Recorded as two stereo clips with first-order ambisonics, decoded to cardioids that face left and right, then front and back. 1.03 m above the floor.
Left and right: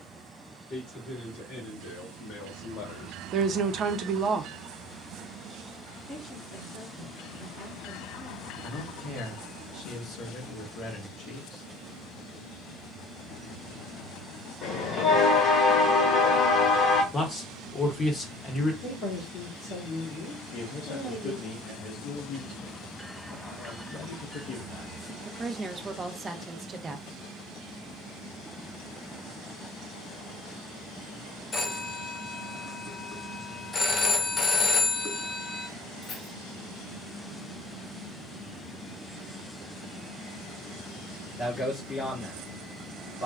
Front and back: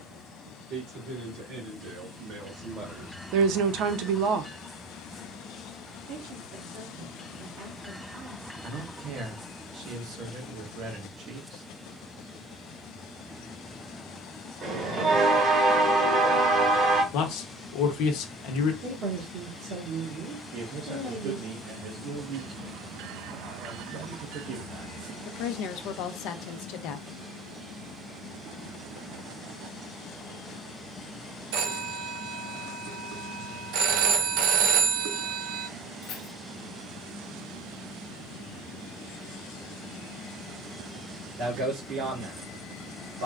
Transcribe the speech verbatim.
Hates have been into Annandale, mails letters. There is no time to be lost. I don't care. She asserted with reddened cheeks. Thus, Orpheus and Eurydice. Eurydice has a good knee and his little beat. Ready to forgive that. The prisoners were both sentenced to death. Thou goest beyond them.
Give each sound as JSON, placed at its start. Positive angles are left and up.
{"t": 0.7, "sound": "a man speaking", "azimuth_deg": 155, "distance_m": 2.0}
{"t": 3.3, "sound": "a woman speaking", "azimuth_deg": -145, "distance_m": 0.6}
{"t": 6.0, "sound": "a woman speaking", "azimuth_deg": 175, "distance_m": 2.0}
{"t": 8.6, "sound": "a man speaking", "azimuth_deg": 140, "distance_m": 1.1}
{"t": 14.6, "sound": "a bell", "azimuth_deg": 130, "distance_m": 1.5}
{"t": 17.1, "sound": "a man speaking", "azimuth_deg": 20, "distance_m": 0.8}
{"t": 18.8, "sound": "a man speaking", "azimuth_deg": 145, "distance_m": 1.6}
{"t": 20.5, "sound": "a man speaking", "azimuth_deg": 135, "distance_m": 0.9}
{"t": 25.2, "sound": "a woman speaking", "azimuth_deg": -20, "distance_m": 0.5}
{"t": 31.5, "sound": "a phone ringing", "azimuth_deg": 160, "distance_m": 0.6}
{"t": 36.0, "sound": "keys jangling", "azimuth_deg": 35, "distance_m": 0.7}
{"t": 41.4, "sound": "a man speaking", "azimuth_deg": 155, "distance_m": 1.8}